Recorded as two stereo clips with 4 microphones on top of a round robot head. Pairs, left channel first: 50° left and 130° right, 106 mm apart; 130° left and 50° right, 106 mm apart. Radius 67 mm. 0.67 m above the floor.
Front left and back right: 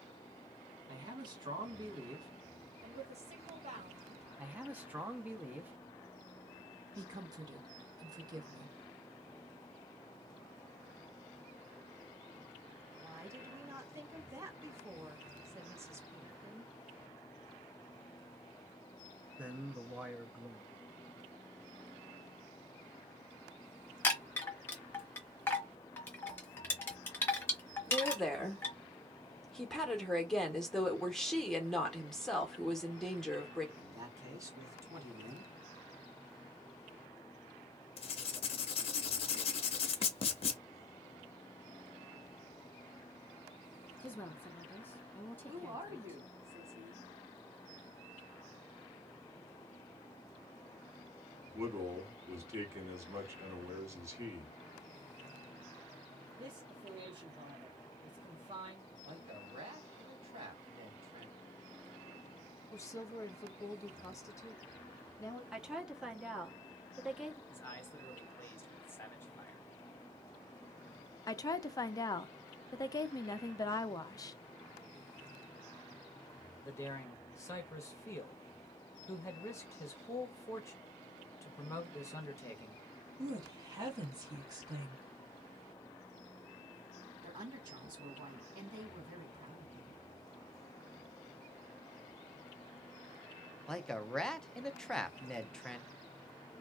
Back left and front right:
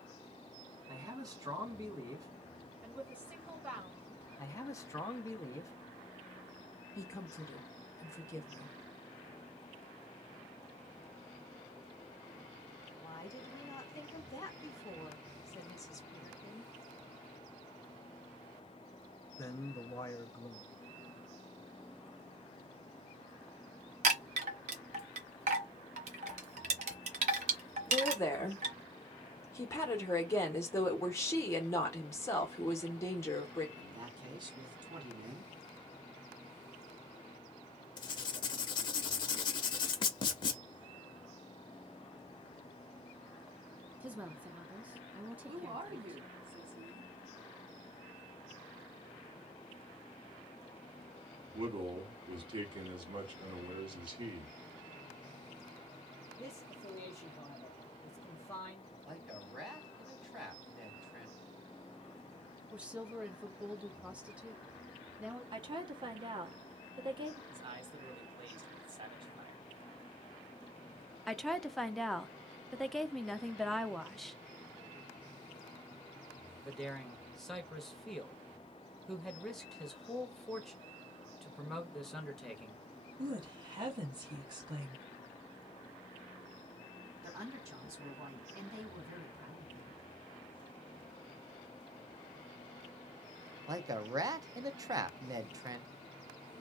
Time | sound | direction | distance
0.9 | a man speaking | 100° right | 1.8 m
2.8 | a woman speaking | 125° right | 1.2 m
4.4 | a man speaking | 165° left | 0.7 m
7.0 | a woman speaking | 175° right | 1.0 m
12.9 | a woman speaking | 175° left | 1.2 m
19.4 | a man speaking | 165° left | 0.6 m
24.0 | a chime | 25° right | 0.7 m
27.9 | a woman speaking | 130° left | 1.1 m
33.8 | a man speaking | 80° right | 1.7 m
38.0 | writing | 85° left | 0.6 m
44.0 | a woman speaking | 5° left | 0.6 m
45.5 | a woman speaking | 75° right | 1.6 m
51.5 | a man speaking | 75° right | 1.6 m
56.4 | a man speaking | 170° right | 0.9 m
59.0 | a man speaking | 140° right | 1.6 m
62.7 | a woman speaking | 20° left | 1.0 m
65.5 | a woman speaking | 50° right | 0.9 m
67.5 | a man speaking | 15° right | 1.3 m
71.3 | a woman speaking | 45° left | 0.5 m
76.6 | a man speaking | 50° left | 0.9 m
83.2 | a woman speaking | 85° right | 1.8 m
87.2 | a woman speaking | 100° right | 1.7 m
93.7 | a man speaking | 30° right | 0.5 m